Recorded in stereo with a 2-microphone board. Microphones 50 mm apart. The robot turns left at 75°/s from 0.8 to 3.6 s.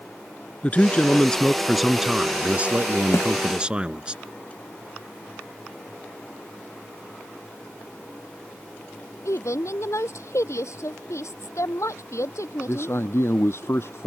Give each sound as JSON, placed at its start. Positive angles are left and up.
{"t": 0.6, "sound": "a man speaking", "side_deg": 30}
{"t": 3.1, "sound": "a snare drum", "side_deg": 60}
{"t": 9.2, "sound": "a woman speaking", "side_deg": 70}
{"t": 12.7, "sound": "a man speaking", "side_deg": 60}